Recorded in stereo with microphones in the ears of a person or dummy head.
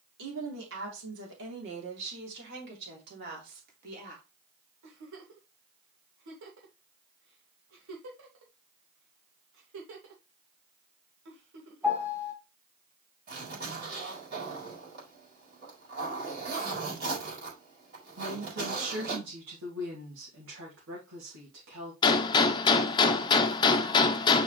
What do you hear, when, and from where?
0.2 s a woman speaking: 85° right, 3.5 m; by 4.2 s 50° right (ahead or behind), 4 m
4.8 s a giggle: 70° right (ahead or behind), 2.0 m
11.8 s a piano: 15° right (ahead or behind), 2.5 m
13.3 s a zipper: 60° right (ahead or behind), 4.5 m
18.2 s a woman speaking: 70° right (ahead or behind), 2.5 m
22.0 s a gunshot: 25° left (ahead or behind), 0.7 m